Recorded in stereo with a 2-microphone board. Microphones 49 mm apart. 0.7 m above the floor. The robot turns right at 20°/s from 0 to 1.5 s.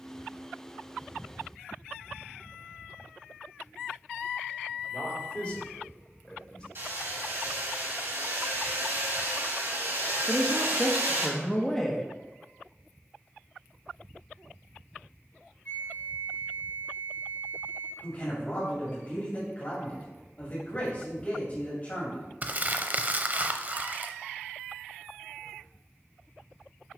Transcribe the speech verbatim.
Not physically. But it's not best to turn him away. Who can have robbed it of the beauty that gladdened it, of the grace and gaiety that charmed it?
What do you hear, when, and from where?
4.9 s a man speaking: 15° left (ahead or behind), 2.5 m
6.8 s hammering: 50° right (ahead or behind), 3 m
10.3 s a woman speaking: 5° left (ahead or behind), 1.1 m
15.7 s a flute: 35° left (ahead or behind), 1.5 m
18.0 s a man speaking: 30° left (ahead or behind), 1.9 m
22.4 s crumpling: 35° right (ahead or behind), 0.6 m